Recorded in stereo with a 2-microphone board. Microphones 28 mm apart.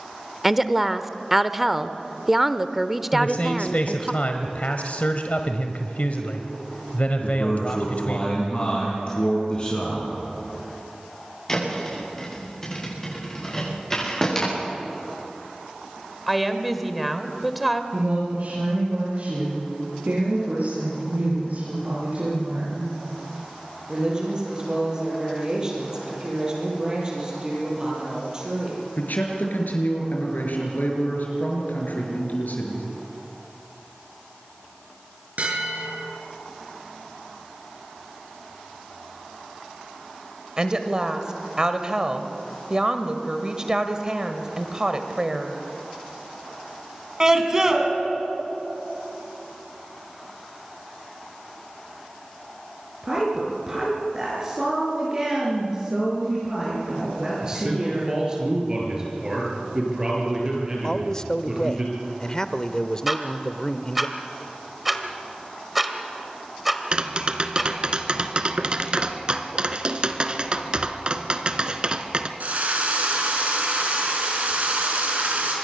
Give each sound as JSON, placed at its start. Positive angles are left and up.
{"t": 0.4, "sound": "a woman speaking", "side_deg": -10, "distance_m": 0.8}
{"t": 3.1, "sound": "a man speaking", "side_deg": 55, "distance_m": 1.4}
{"t": 7.2, "sound": "a man speaking", "side_deg": 35, "distance_m": 5.0}
{"t": 11.5, "sound": "a thud", "side_deg": 15, "distance_m": 8.0}
{"t": 16.3, "sound": "a woman speaking", "side_deg": 0, "distance_m": 1.7}
{"t": 17.9, "sound": "a woman speaking", "side_deg": -70, "distance_m": 9.5}
{"t": 23.9, "sound": "a woman speaking", "side_deg": -25, "distance_m": 9.0}
{"t": 29.0, "sound": "a man speaking", "side_deg": 75, "distance_m": 5.5}
{"t": 35.4, "sound": "a bell", "side_deg": -60, "distance_m": 5.5}
{"t": 40.6, "sound": "a woman speaking", "side_deg": -25, "distance_m": 1.6}
{"t": 47.2, "sound": "a scream", "side_deg": -20, "distance_m": 3.5}
{"t": 53.0, "sound": "a woman speaking", "side_deg": -25, "distance_m": 6.0}
{"t": 57.4, "sound": "a man speaking", "side_deg": -25, "distance_m": 7.0}
{"t": 60.8, "sound": "a man speaking", "side_deg": 25, "distance_m": 0.9}
{"t": 63.1, "sound": "ticking", "side_deg": -5, "distance_m": 1.6}
{"t": 66.9, "sound": "tapping", "side_deg": -35, "distance_m": 1.1}
{"t": 72.4, "sound": "a drill", "side_deg": -65, "distance_m": 5.0}